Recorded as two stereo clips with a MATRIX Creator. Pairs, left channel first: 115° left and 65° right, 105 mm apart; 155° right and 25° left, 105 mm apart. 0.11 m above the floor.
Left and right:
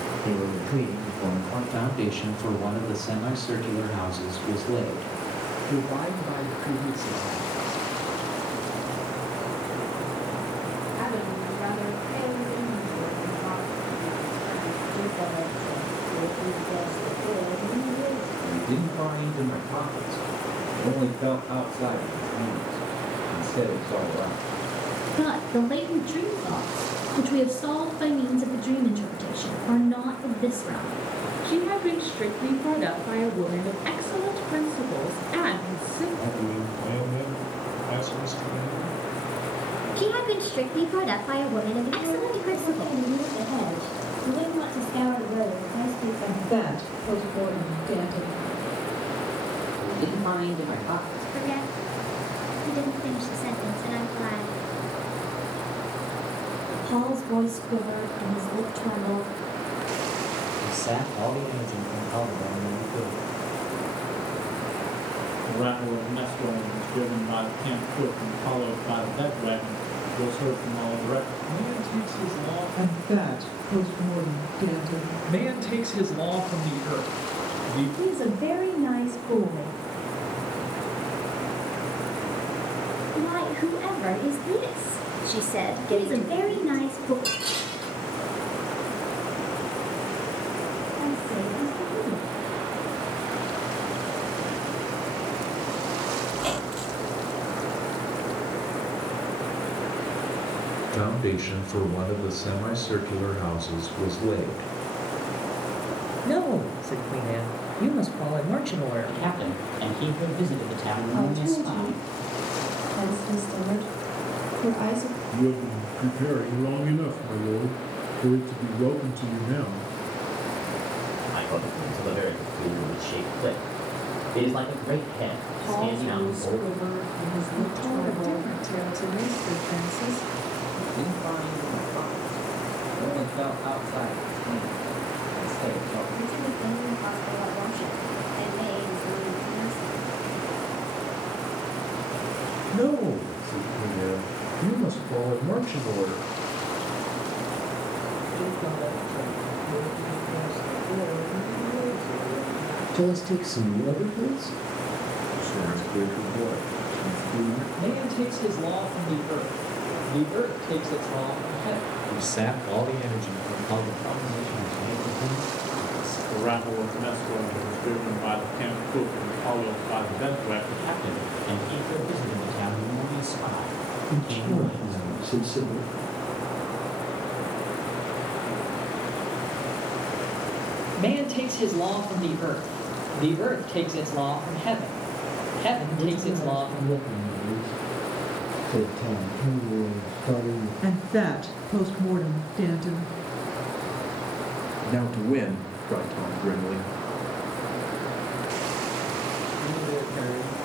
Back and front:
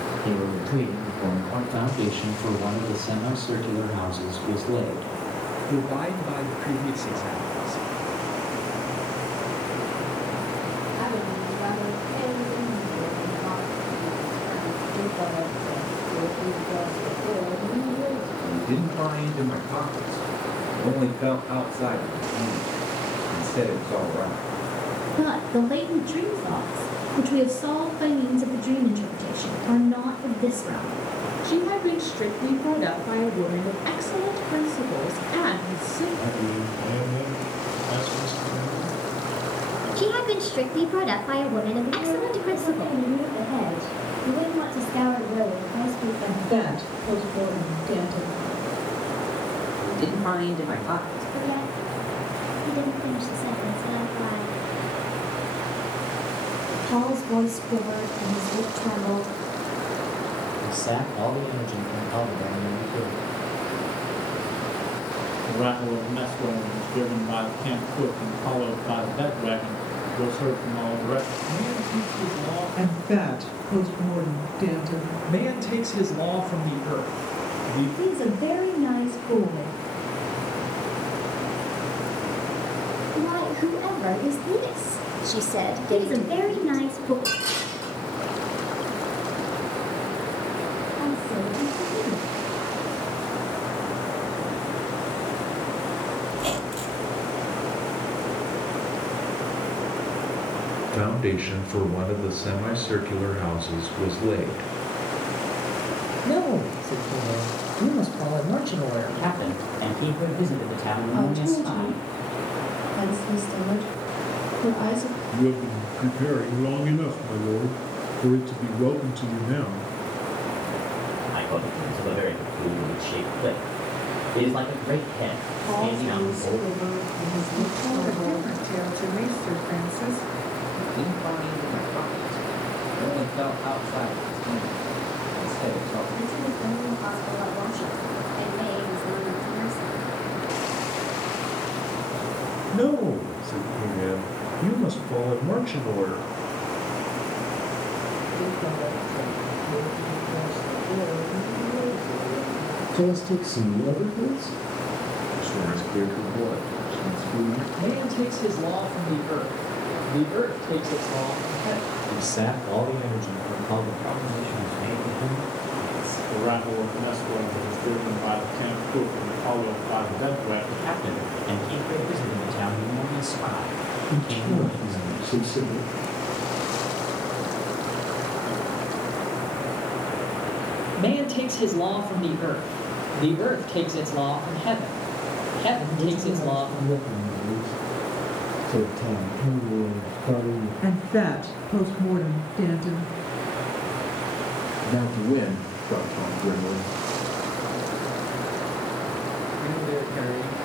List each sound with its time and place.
0.2 s a man speaking: 5° right, 3.5 m; by 1.6 s 20° right, 4 m
1.7 s a man speaking: 30° left, 3 m
5.7 s a man speaking: 70° right, 1.5 m
11.0 s a woman speaking: 10° right, 2 m
14.9 s a woman speaking: 50° right, 2.5 m
18.4 s a man speaking: 40° right, 2.0 m
25.2 s a woman speaking: 55° left, 1.7 m
31.4 s a woman speaking: 135° right, 1.6 m
36.2 s a man speaking: 170° left, 2.5 m
40.0 s a woman speaking: 150° left, 1.1 m
41.9 s a woman speaking: 40° right, 3.5 m
46.2 s a woman speaking: 35° left, 3.5 m
49.8 s a man speaking: 75° right, 4.5 m
51.3 s a woman speaking: 30° left, 1.7 m
56.8 s a woman speaking: 65° right, 3.5 m
60.6 s a man speaking: 125° right, 2 m
65.5 s a man speaking: 85° right, 3 m
71.5 s a man speaking: 90° right, 3.5 m
72.8 s a woman speaking: 60° right, 2.5 m
75.3 s a man speaking: 135° right, 1.9 m
78.0 s a woman speaking: 125° right, 2 m
83.1 s a woman speaking: 5° right, 1.3 m
85.9 s a woman speaking: 150° left, 1.5 m
87.2 s dishes clattering: 40° right, 2.5 m
91.0 s a woman speaking: 95° right, 3.5 m
96.3 s a squeak: 15° left, 0.8 m
100.9 s a man speaking: 90° left, 1.6 m
106.2 s a man speaking: 165° right, 1.6 m
109.1 s a man speaking: 100° right, 3.5 m
111.1 s a woman speaking: 130° right, 2.5 m
115.3 s a man speaking: 75° right, 1.2 m
121.3 s a man speaking: 20° right, 4 m
125.6 s a woman speaking: 35° right, 3 m
127.6 s a woman speaking: 90° left, 1.6 m
130.7 s a man speaking: 75° right, 3.5 m
136.1 s a woman speaking: 35° right, 5.5 m
142.7 s a man speaking: 75° right, 1.7 m
148.4 s a woman speaking: 110° right, 2.5 m
152.9 s a man speaking: 160° right, 1.6 m
155.4 s a man speaking: 35° right, 1.4 m
157.8 s a man speaking: 35° right, 4.5 m
162.1 s a man speaking: 165° right, 2 m
164.0 s a man speaking: 80° left, 2.0 m
166.3 s a man speaking: 50° left, 2 m
170.7 s a man speaking: 65° right, 3 m
174.1 s a man speaking: 145° right, 2.5 m
181.0 s a man speaking: 145° right, 2.5 m
186.0 s a man speaking: 60° left, 2 m
190.8 s a woman speaking: 145° right, 1.1 m
194.8 s a man speaking: 160° right, 2.5 m
199.6 s a man speaking: 35° right, 1.6 m